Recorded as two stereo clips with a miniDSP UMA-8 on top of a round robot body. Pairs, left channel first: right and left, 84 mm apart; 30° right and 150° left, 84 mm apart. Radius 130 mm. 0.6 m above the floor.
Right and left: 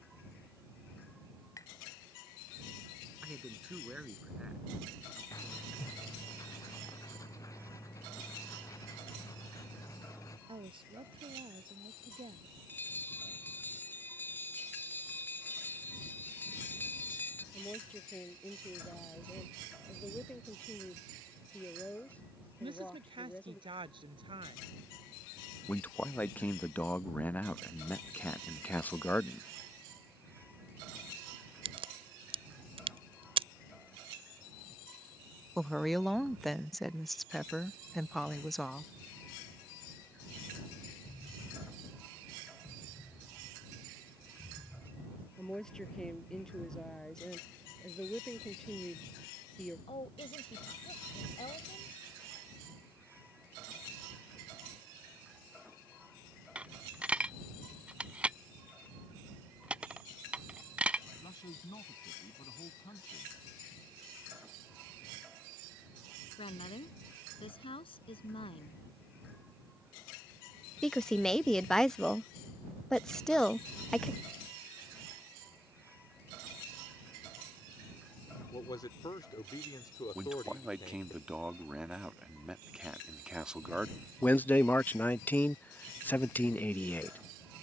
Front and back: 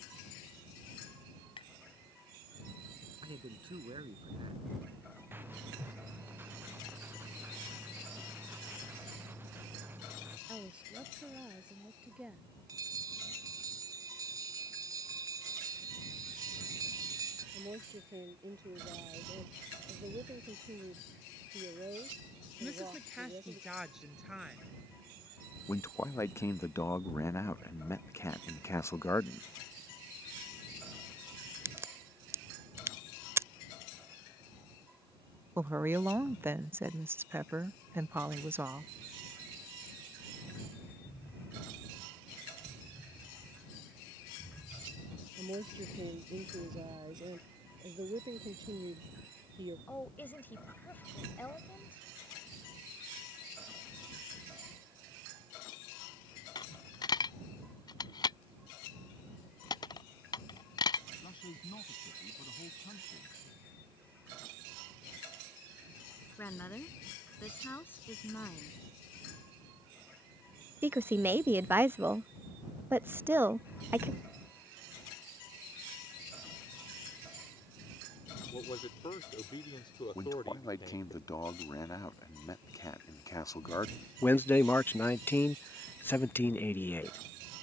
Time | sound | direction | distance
1.6 | tapping | 40° right | ?
3.2 | a man speaking | 170° left | ?
5.3 | writing | 145° right | ?
10.5 | a woman speaking | 70° left | ?
12.7 | a bell | 160° right | ?
17.5 | a woman speaking | 165° right | ?
22.6 | a woman speaking | 65° left | ?
25.7 | a man speaking | 40° right | ?
31.6 | a crack | 90° left | ?
35.6 | a woman speaking | straight behind | ?
41.0 | an explosion | 30° right | ?
45.4 | a woman speaking | 175° right | ?
49.9 | a woman speaking | 100° right | ?
56.5 | a dropped coin | 10° left | ?
61.2 | a man speaking | 55° right | ?
66.4 | a woman speaking | 95° right | ?
70.8 | a woman speaking | 170° right | ?
78.5 | a man speaking | 55° right | ?
80.2 | a man speaking | 10° left | ?
84.2 | a man speaking | 55° right | ?